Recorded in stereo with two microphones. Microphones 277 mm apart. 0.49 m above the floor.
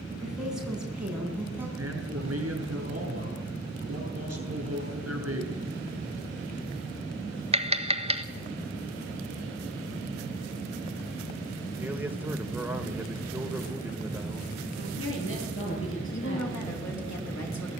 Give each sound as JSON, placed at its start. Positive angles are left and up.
{"t": 0.2, "sound": "a woman speaking", "side_deg": 0, "distance_m": 6.0}
{"t": 1.8, "sound": "a man speaking", "side_deg": -55, "distance_m": 7.5}
{"t": 7.5, "sound": "tapping", "side_deg": -20, "distance_m": 1.2}
{"t": 11.8, "sound": "a man speaking", "side_deg": -5, "distance_m": 2.0}
{"t": 14.8, "sound": "a woman speaking", "side_deg": 45, "distance_m": 9.0}
{"t": 16.1, "sound": "a woman speaking", "side_deg": 75, "distance_m": 4.0}